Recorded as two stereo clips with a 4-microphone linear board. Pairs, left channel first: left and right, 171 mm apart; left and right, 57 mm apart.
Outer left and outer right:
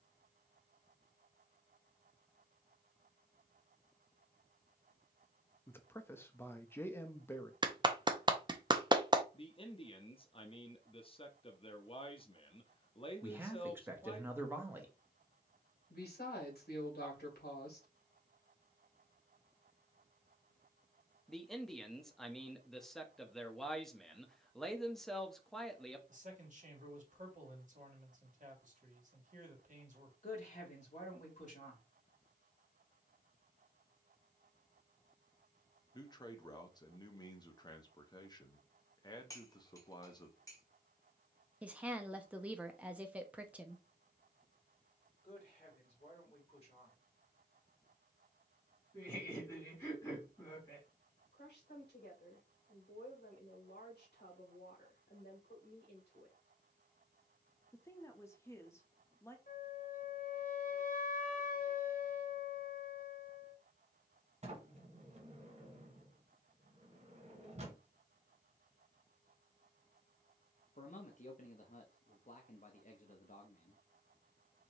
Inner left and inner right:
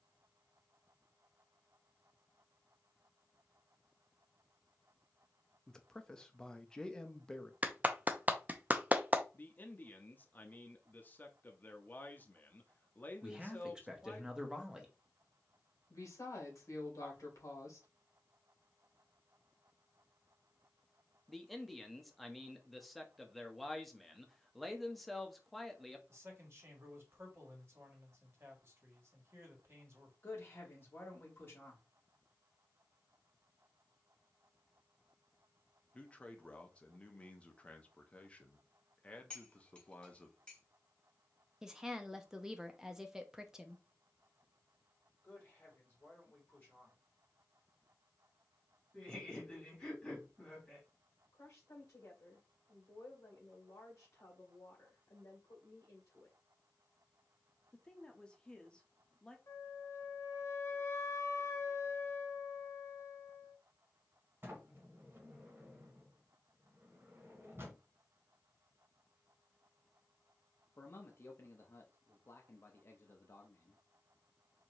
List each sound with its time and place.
5.7 s a man speaking: 15° left (ahead or behind), 0.5 m
7.6 s a clap: 25° right (ahead or behind), 0.5 m
9.3 s a man speaking: 30° left (ahead or behind), 0.6 m
13.2 s a man speaking: 15° right (ahead or behind), 0.9 m
15.9 s a woman speaking: 65° left (ahead or behind), 2 m
21.3 s a man speaking: centre (ahead or behind), 0.7 m
26.1 s a man speaking: 50° right (ahead or behind), 1.8 m
30.2 s a woman speaking: 45° left (ahead or behind), 2.5 m
35.9 s a man speaking: 25° left (ahead or behind), 0.7 m
39.3 s cutlery clinking: 20° left (ahead or behind), 1.1 m
41.6 s a woman speaking: 10° right (ahead or behind), 0.6 m
45.2 s a woman speaking: 40° left (ahead or behind), 2.5 m
48.9 s laughter: 25° left (ahead or behind), 2.5 m
51.3 s a woman speaking: 65° left (ahead or behind), 2 m
57.7 s a woman speaking: 15° left (ahead or behind), 0.8 m
59.5 s a flute: 55° left (ahead or behind), 0.9 m
64.4 s a sliding door: 40° right (ahead or behind), 1.4 m
70.8 s a man speaking: 50° left (ahead or behind), 0.6 m